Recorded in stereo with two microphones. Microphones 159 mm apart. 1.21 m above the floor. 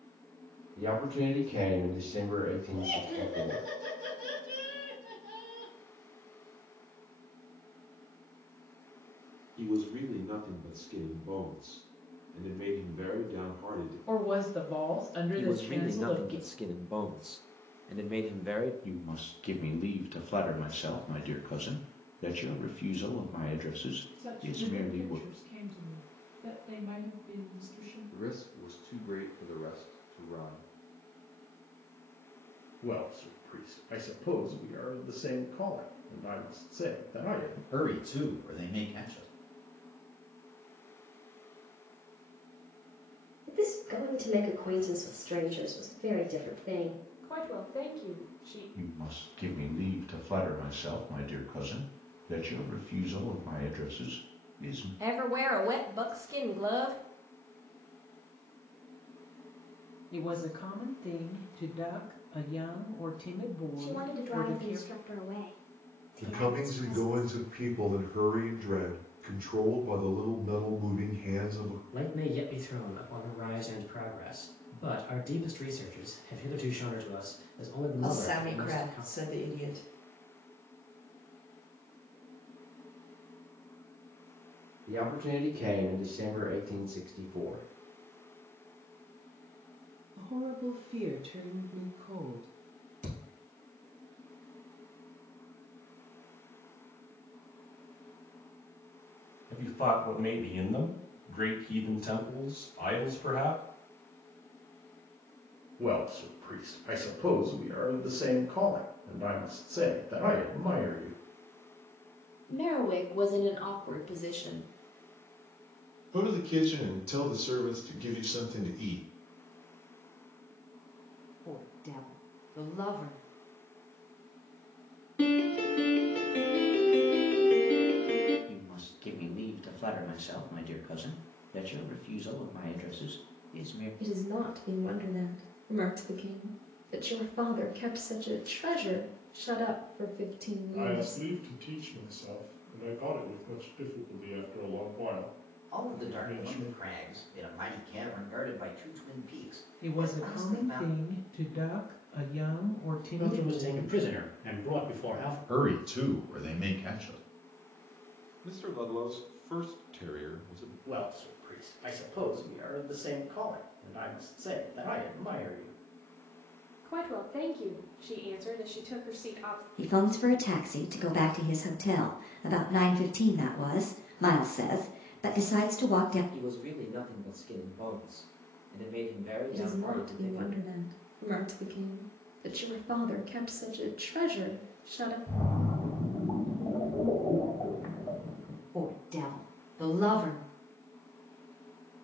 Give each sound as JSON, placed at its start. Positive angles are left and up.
{"t": 0.8, "sound": "a man speaking", "side_deg": -35, "distance_m": 2.5}
{"t": 2.7, "sound": "laughter", "side_deg": -70, "distance_m": 1.7}
{"t": 9.6, "sound": "a man speaking", "side_deg": -35, "distance_m": 2.0}
{"t": 14.1, "sound": "a woman speaking", "side_deg": 0, "distance_m": 0.8}
{"t": 15.4, "sound": "a man speaking", "side_deg": -5, "distance_m": 0.5}
{"t": 18.8, "sound": "a man speaking", "side_deg": 50, "distance_m": 0.8}
{"t": 24.2, "sound": "a woman speaking", "side_deg": -30, "distance_m": 2.0}
{"t": 28.1, "sound": "a man speaking", "side_deg": 75, "distance_m": 0.6}
{"t": 32.8, "sound": "a man speaking", "side_deg": 70, "distance_m": 0.6}
{"t": 37.7, "sound": "a man speaking", "side_deg": 30, "distance_m": 1.0}
{"t": 43.5, "sound": "a woman speaking", "side_deg": -65, "distance_m": 1.1}
{"t": 47.2, "sound": "a woman speaking", "side_deg": 25, "distance_m": 1.0}
{"t": 48.8, "sound": "a man speaking", "side_deg": -15, "distance_m": 1.5}
{"t": 55.0, "sound": "a woman speaking", "side_deg": -20, "distance_m": 0.7}
{"t": 60.1, "sound": "a woman speaking", "side_deg": 30, "distance_m": 0.8}
{"t": 63.8, "sound": "a woman speaking", "side_deg": 70, "distance_m": 1.1}
{"t": 66.2, "sound": "a man speaking", "side_deg": -65, "distance_m": 1.6}
{"t": 71.9, "sound": "a man speaking", "side_deg": 65, "distance_m": 1.5}
{"t": 78.0, "sound": "a woman speaking", "side_deg": 65, "distance_m": 1.2}
{"t": 84.9, "sound": "a man speaking", "side_deg": -75, "distance_m": 1.1}
{"t": 90.2, "sound": "a woman speaking", "side_deg": -40, "distance_m": 0.5}
{"t": 93.0, "sound": "a thud", "side_deg": -55, "distance_m": 2.0}
{"t": 99.5, "sound": "a man speaking", "side_deg": 75, "distance_m": 1.6}
{"t": 105.8, "sound": "a man speaking", "side_deg": -20, "distance_m": 1.3}
{"t": 112.5, "sound": "a woman speaking", "side_deg": 45, "distance_m": 1.1}
{"t": 116.1, "sound": "a man speaking", "side_deg": -40, "distance_m": 2.0}
{"t": 121.5, "sound": "a woman speaking", "side_deg": 15, "distance_m": 0.8}
{"t": 125.2, "sound": "a piano", "side_deg": 10, "distance_m": 0.8}
{"t": 128.5, "sound": "a man speaking", "side_deg": 50, "distance_m": 0.9}
{"t": 134.0, "sound": "a woman speaking", "side_deg": -85, "distance_m": 1.2}
{"t": 140.7, "sound": "a man speaking", "side_deg": -65, "distance_m": 1.4}
{"t": 145.7, "sound": "a man speaking", "side_deg": -35, "distance_m": 2.0}
{"t": 149.8, "sound": "a woman speaking", "side_deg": 70, "distance_m": 1.2}
{"t": 153.2, "sound": "a man speaking", "side_deg": 65, "distance_m": 1.2}
{"t": 155.5, "sound": "a man speaking", "side_deg": -5, "distance_m": 1.1}
{"t": 158.4, "sound": "a man speaking", "side_deg": -5, "distance_m": 0.9}
{"t": 160.9, "sound": "a man speaking", "side_deg": -30, "distance_m": 1.4}
{"t": 166.8, "sound": "a woman speaking", "side_deg": -10, "distance_m": 0.7}
{"t": 169.8, "sound": "a woman speaking", "side_deg": 85, "distance_m": 0.8}
{"t": 176.3, "sound": "a man speaking", "side_deg": -65, "distance_m": 1.7}
{"t": 179.5, "sound": "a woman speaking", "side_deg": -75, "distance_m": 0.8}
{"t": 185.3, "sound": "a splash", "side_deg": 25, "distance_m": 1.2}
{"t": 188.7, "sound": "a woman speaking", "side_deg": -10, "distance_m": 1.0}